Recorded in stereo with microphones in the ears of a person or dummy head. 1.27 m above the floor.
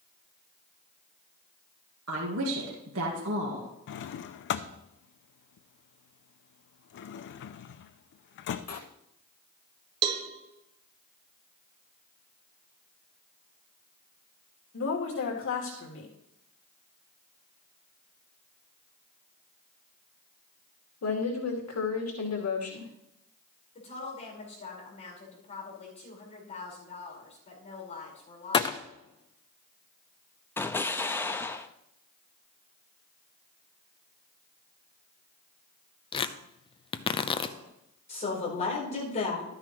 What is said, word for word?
I wish it, that's all. Nor was there a class for me. Blended with courage and devotion. The total damage done amounted to probably two hundred thousand dollars, but no lives were lost. So the lad did that.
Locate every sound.
2.1 s a woman speaking: 65° right (ahead or behind), 1.8 m
3.9 s a drawer: 65° left (ahead or behind), 0.7 m
8.7 s a sliding door: 75° left (ahead or behind), 1.3 m
10.0 s a cowbell: 25° right (ahead or behind), 2.5 m
14.7 s a woman speaking: 75° left (ahead or behind), 3 m
21.0 s a woman speaking: 80° left, 2.5 m
23.8 s a woman speaking: 40° left (ahead or behind), 5 m
28.5 s a gunshot: 25° left (ahead or behind), 0.7 m
30.6 s an explosion: 15° left (ahead or behind), 0.8 m
36.1 s tearing paper: 30° left (ahead or behind), 0.7 m
38.1 s a woman speaking: 40° left (ahead or behind), 4 m